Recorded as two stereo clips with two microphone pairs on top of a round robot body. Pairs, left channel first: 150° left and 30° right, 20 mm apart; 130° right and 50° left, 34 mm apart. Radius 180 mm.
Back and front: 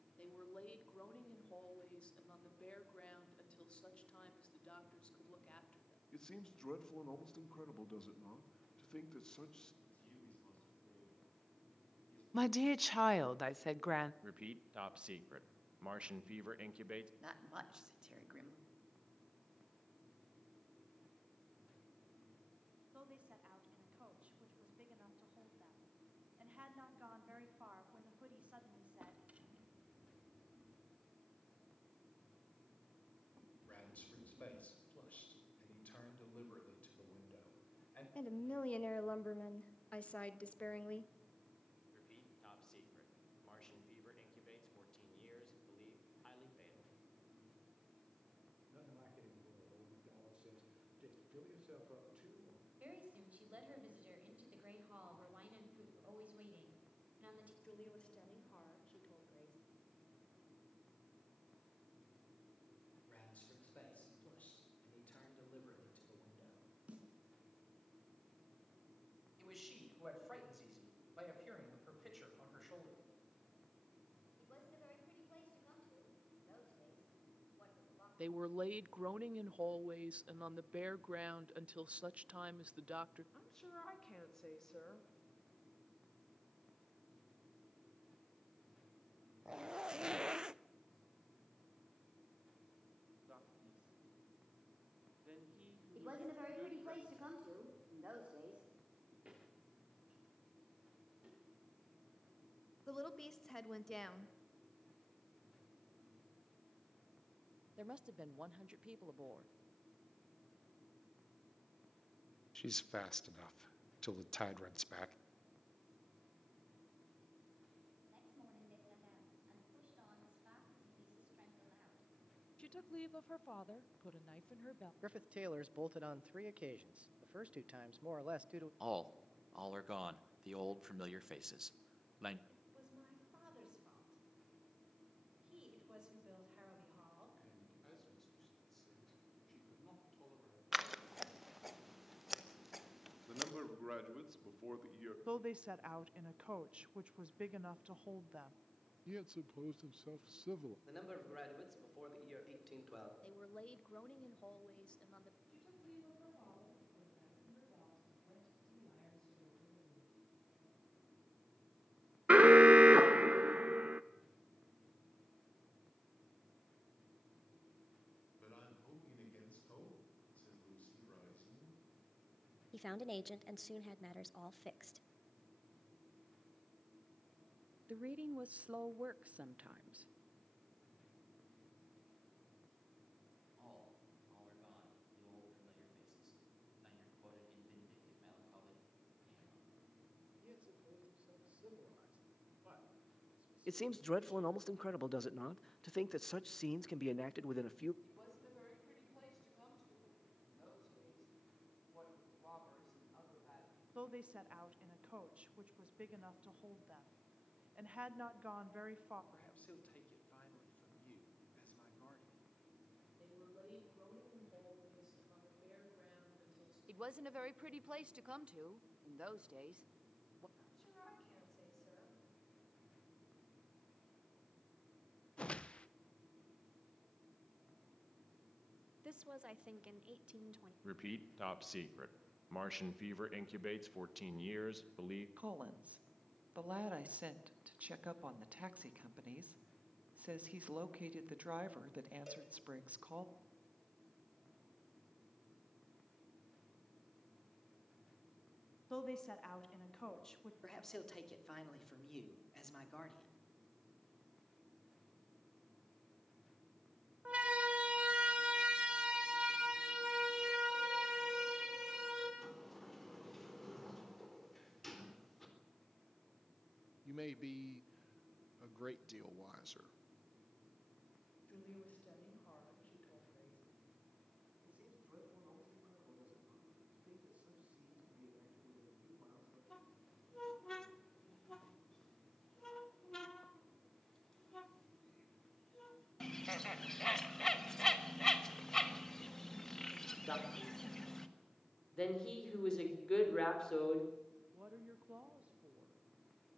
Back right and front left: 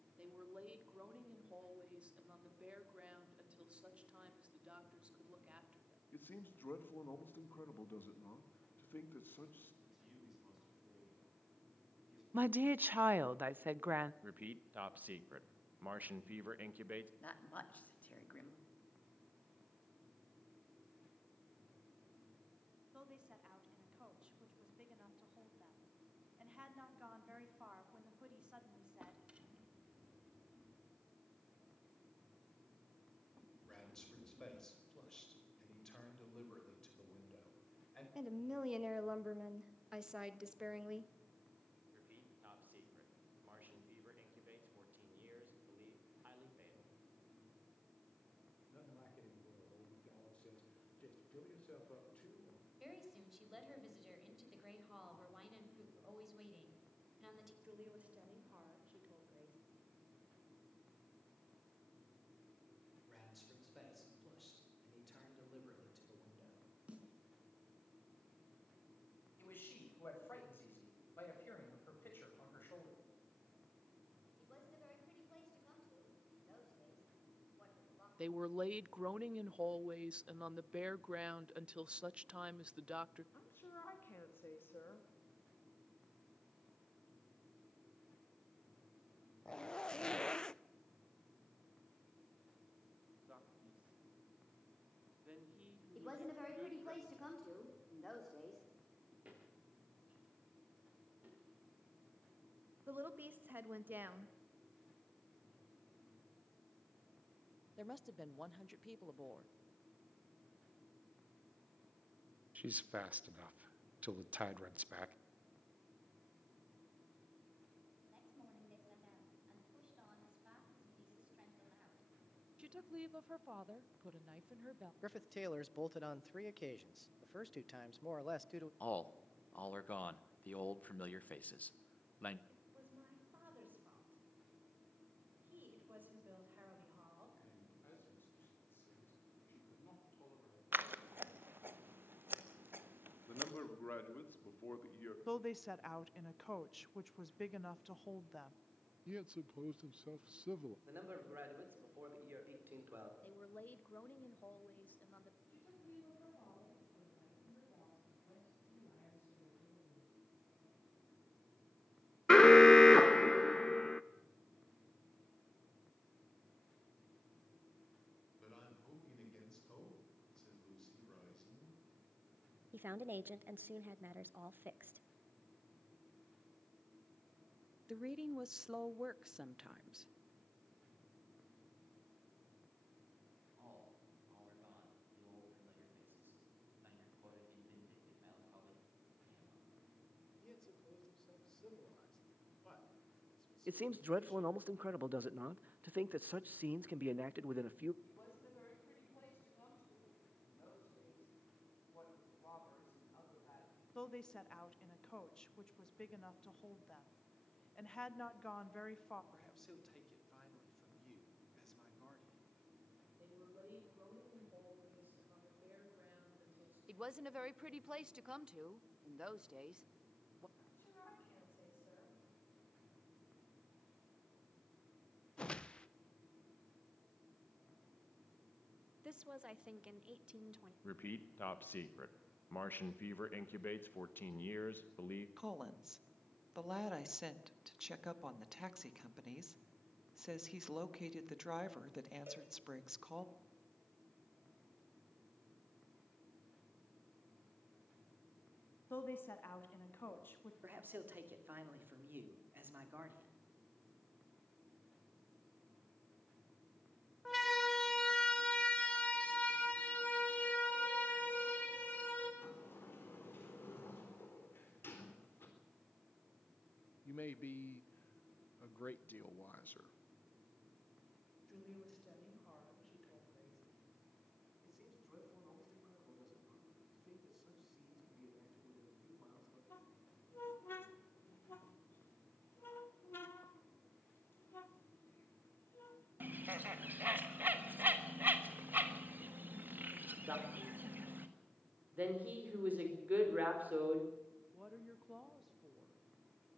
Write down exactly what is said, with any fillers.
They were laid groaning in hallways and on the bare ground until such time as the doctors could look after them. It seems dreadful and almost incredible, does it not, to think that such... My dear child, I said, Gran... Repeat, top secret. Martian fever incubates? Not much, said Terry grimly. So they set out in a coach, which was big enough to hold them, and had not gone very far when the hoodie suddenly said, Rabbit's face flushed, and he turned deliberately to the window. And, and a millionaire lumberman, I sighed despairingly. Repeat, top secret. Martian fever incubates fourteen years, believed highly fatal. Nothing like it in the world, McDonald says. Just fill yourself up too. Very soon she led her visitor into the great hall where wine and fruit were always waiting. And on the t- Julia was standing hard, she told Grace. Ransford's face flushed, and he turned deliberately to the window. It was she who had frightened Zizi by appearing with her pitcher on her shoulder. It wasn't a very pretty place to come to in those days. What was locked? They were laid groaning in hallways and on the bare ground until such time as the doctor... I'm sure I can't say, sir. Then he... It wasn't a very pretty place to come to in those days. The little beast's head went down. There must have been one hundred people aboard. She's fast enough till the tide runs back. Next morning they set out and pushed on as fast as Zizi's strength allowed. She took leave of her father, put a knife in her belt. Griffith Taylor's bolted on three occasions. The first two times more or less due to... All. All are gone. The old familiar faces. Lang... It was my father's fault. He it was who built Harrowby Hall. And as Missus said, she could not tolerate... The number of graduates before the year... So they set out in a coach, which was big enough to hold them. He had supposed himself civil. The number of graduates before the year eighteen twelve. They were laid groaning in hallways and on the... She took leave of her father, put a knife in her belt, and went to the iron stove in the room. But I'm hoping against hope, said Lucy, rising. He found an agent and soon had matters all fixed. The reading was slow work sometimes. All, all are gone, the old familiar faces. Langer quoted in vindictive melancholy. He had supposed himself civilized, but... It seems dreadful and almost incredible, does it not, to think that such scenes can be enacted within a few... It wasn't a very pretty place to come to in those days, what with robbers and other bad... So they set out in a coach, which was big enough to hold them, and had not gone very far. Perhaps he'll take it finally from you, as my guardian. They were laid groaning in hallways and on the bare ground until... It wasn't a very pretty place to come to in those days. What? I'm sure I can't say, sir. This was, I think, in eighteen twenty. Repeat, top secret. Martian fever incubates fourteen years, believe... Collins. The lad I sent to check up on the taxi companies says he's located the driver that answered Sprague's call. So they set out in a coach, which... Perhaps he'll take it finally from you, as my guardian. You may be a great deal wiser. Julia was studying hard, she told Grace. It seems dreadful and almost incredible, does it not, to think that such scenes can be enacted within a few miles of... Then he who is a good rhapsode... What are your claws for?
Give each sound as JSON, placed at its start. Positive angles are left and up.
{"t": 0.2, "sound": "a woman speaking", "azimuth_deg": 105, "distance_m": 2.5}
{"t": 6.1, "sound": "a man speaking", "azimuth_deg": -150, "distance_m": 1.9}
{"t": 9.8, "sound": "a man speaking", "azimuth_deg": 130, "distance_m": 8.5}
{"t": 12.3, "sound": "a woman speaking", "azimuth_deg": 55, "distance_m": 0.6}
{"t": 14.2, "sound": "a man speaking", "azimuth_deg": 10, "distance_m": 0.9}
{"t": 17.2, "sound": "a woman speaking", "azimuth_deg": -90, "distance_m": 2.5}
{"t": 22.9, "sound": "a woman speaking", "azimuth_deg": -10, "distance_m": 3.5}
{"t": 29.0, "sound": "a drawer", "azimuth_deg": -10, "distance_m": 1.4}
{"t": 33.6, "sound": "a man speaking", "azimuth_deg": 155, "distance_m": 5.0}
{"t": 38.1, "sound": "a woman speaking", "azimuth_deg": 120, "distance_m": 1.3}
{"t": 41.9, "sound": "a man speaking", "azimuth_deg": 85, "distance_m": 3.0}
{"t": 48.7, "sound": "a man speaking", "azimuth_deg": -75, "distance_m": 3.0}
{"t": 52.8, "sound": "a woman speaking", "azimuth_deg": -30, "distance_m": 5.5}
{"t": 57.6, "sound": "a woman speaking", "azimuth_deg": 100, "distance_m": 4.0}
{"t": 63.1, "sound": "a man speaking", "azimuth_deg": 140, "distance_m": 5.0}
{"t": 66.9, "sound": "a snare drum", "azimuth_deg": -5, "distance_m": 4.5}
{"t": 69.4, "sound": "a man speaking", "azimuth_deg": -115, "distance_m": 7.0}
{"t": 74.4, "sound": "a woman speaking", "azimuth_deg": 155, "distance_m": 5.0}
{"t": 78.2, "sound": "a woman speaking", "azimuth_deg": -10, "distance_m": 0.5}
{"t": 83.3, "sound": "a woman speaking", "azimuth_deg": -145, "distance_m": 1.5}
{"t": 89.5, "sound": "a zipper", "azimuth_deg": -70, "distance_m": 0.7}
{"t": 93.3, "sound": "a man speaking", "azimuth_deg": -5, "distance_m": 3.0}
{"t": 96.0, "sound": "a woman speaking", "azimuth_deg": -45, "distance_m": 3.0}
{"t": 99.2, "sound": "footsteps", "azimuth_deg": 5, "distance_m": 7.5}
{"t": 102.9, "sound": "a woman speaking", "azimuth_deg": 75, "distance_m": 1.1}
{"t": 107.8, "sound": "a woman speaking", "azimuth_deg": -40, "distance_m": 1.0}
{"t": 112.5, "sound": "a man speaking", "azimuth_deg": 80, "distance_m": 1.0}
{"t": 118.1, "sound": "a woman speaking", "azimuth_deg": -10, "distance_m": 8.5}
{"t": 122.6, "sound": "a woman speaking", "azimuth_deg": 105, "distance_m": 0.8}
{"t": 125.0, "sound": "a man speaking", "azimuth_deg": -40, "distance_m": 0.9}
{"t": 128.8, "sound": "a man speaking", "azimuth_deg": -95, "distance_m": 1.2}
{"t": 132.5, "sound": "a woman speaking", "azimuth_deg": 25, "distance_m": 6.0}
{"t": 137.4, "sound": "a man speaking", "azimuth_deg": -135, "distance_m": 4.5}
{"t": 140.7, "sound": "scissors", "azimuth_deg": 50, "distance_m": 1.1}
{"t": 143.3, "sound": "a man speaking", "azimuth_deg": -100, "distance_m": 2.5}
{"t": 145.3, "sound": "a woman speaking", "azimuth_deg": -35, "distance_m": 0.7}
{"t": 149.1, "sound": "a man speaking", "azimuth_deg": 0, "distance_m": 0.5}
{"t": 150.9, "sound": "a man speaking", "azimuth_deg": 65, "distance_m": 4.5}
{"t": 153.2, "sound": "a woman speaking", "azimuth_deg": -170, "distance_m": 1.3}
{"t": 155.5, "sound": "a woman speaking", "azimuth_deg": -160, "distance_m": 9.5}
{"t": 162.3, "sound": "an alarm", "azimuth_deg": -60, "distance_m": 0.8}
{"t": 168.4, "sound": "a man speaking", "azimuth_deg": 155, "distance_m": 6.0}
{"t": 172.7, "sound": "a woman speaking", "azimuth_deg": 60, "distance_m": 0.6}
{"t": 177.9, "sound": "a woman speaking", "azimuth_deg": -25, "distance_m": 0.5}
{"t": 183.6, "sound": "a man speaking", "azimuth_deg": 35, "distance_m": 9.5}
{"t": 190.4, "sound": "a man speaking", "azimuth_deg": -55, "distance_m": 4.5}
{"t": 193.7, "sound": "a man speaking", "azimuth_deg": 75, "distance_m": 0.7}
{"t": 198.0, "sound": "a woman speaking", "azimuth_deg": -135, "distance_m": 8.5}
{"t": 203.9, "sound": "a woman speaking", "azimuth_deg": -60, "distance_m": 1.6}
{"t": 209.3, "sound": "a man speaking", "azimuth_deg": 150, "distance_m": 3.0}
{"t": 213.2, "sound": "a woman speaking", "azimuth_deg": 20, "distance_m": 5.5}
{"t": 216.9, "sound": "a woman speaking", "azimuth_deg": -10, "distance_m": 0.9}
{"t": 220.6, "sound": "a woman speaking", "azimuth_deg": -140, "distance_m": 9.5}
{"t": 225.4, "sound": "a whoosh", "azimuth_deg": 175, "distance_m": 1.0}
{"t": 229.0, "sound": "a woman speaking", "azimuth_deg": -5, "distance_m": 1.3}
{"t": 230.8, "sound": "a man speaking", "azimuth_deg": -115, "distance_m": 1.3}
{"t": 235.4, "sound": "a woman speaking", "azimuth_deg": -25, "distance_m": 1.4}
{"t": 242.3, "sound": "a cowbell", "azimuth_deg": 40, "distance_m": 4.0}
{"t": 248.9, "sound": "a woman speaking", "azimuth_deg": -145, "distance_m": 1.8}
{"t": 250.6, "sound": "a man speaking", "azimuth_deg": 75, "distance_m": 2.5}
{"t": 257.2, "sound": "a siren", "azimuth_deg": -35, "distance_m": 2.5}
{"t": 262.4, "sound": "a sliding door", "azimuth_deg": -130, "distance_m": 4.0}
{"t": 267.1, "sound": "a man speaking", "azimuth_deg": -110, "distance_m": 0.7}
{"t": 271.5, "sound": "a woman speaking", "azimuth_deg": 145, "distance_m": 6.5}
{"t": 274.6, "sound": "a man speaking", "azimuth_deg": -30, "distance_m": 8.0}
{"t": 279.7, "sound": "a squeak", "azimuth_deg": -145, "distance_m": 0.6}
{"t": 286.2, "sound": "a bird", "azimuth_deg": 75, "distance_m": 1.7}
{"t": 290.3, "sound": "a man speaking", "azimuth_deg": 90, "distance_m": 5.0}
{"t": 294.5, "sound": "a woman speaking", "azimuth_deg": -35, "distance_m": 1.4}